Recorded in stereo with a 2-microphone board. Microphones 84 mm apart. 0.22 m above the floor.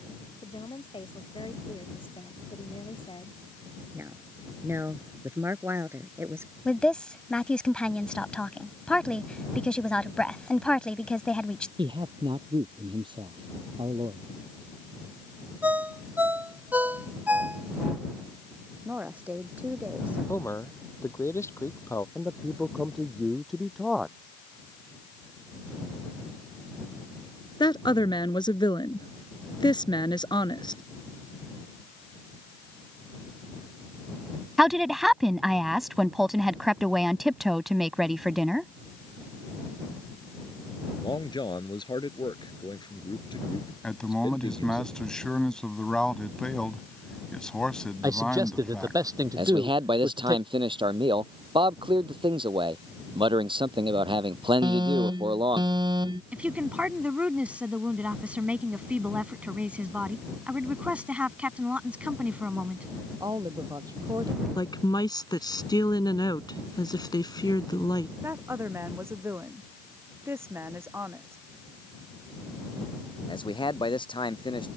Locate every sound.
0.4 s a woman speaking: 75° left (ahead or behind)
3.9 s a woman speaking: 30° right (ahead or behind)
6.7 s a woman speaking: 10° left (ahead or behind)
11.8 s a man speaking: 75° right (ahead or behind)
15.6 s a ringtone: 20° right (ahead or behind)
18.9 s a woman speaking: 15° right (ahead or behind)
20.3 s a man speaking: 35° left (ahead or behind)
22.1 s a man speaking: 5° left (ahead or behind)
27.6 s a woman speaking: 65° left (ahead or behind)
34.6 s a woman speaking: 5° right (ahead or behind)
41.0 s a man speaking: 65° left (ahead or behind)
43.8 s a man speaking: 10° left (ahead or behind)
48.0 s a man speaking: 45° right (ahead or behind)
49.4 s a man speaking: 80° right
54.6 s an alarm: 60° right (ahead or behind)
56.3 s a woman speaking: 15° right (ahead or behind)
63.2 s a woman speaking: 45° right (ahead or behind)
64.5 s a woman speaking: 55° left (ahead or behind)
68.2 s a woman speaking: 30° right (ahead or behind)
73.3 s a man speaking: 75° left (ahead or behind)